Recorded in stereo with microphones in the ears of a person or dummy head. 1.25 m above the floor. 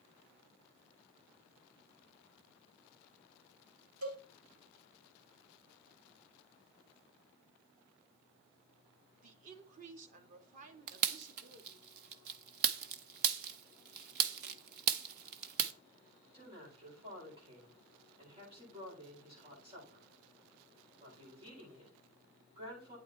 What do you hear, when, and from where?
4.0 s a cowbell: 75° right (ahead or behind), 7.5 m
9.2 s a woman speaking: 40° right (ahead or behind), 2 m
10.9 s a pop: 55° right (ahead or behind), 0.7 m
16.3 s a woman speaking: 35° right (ahead or behind), 9 m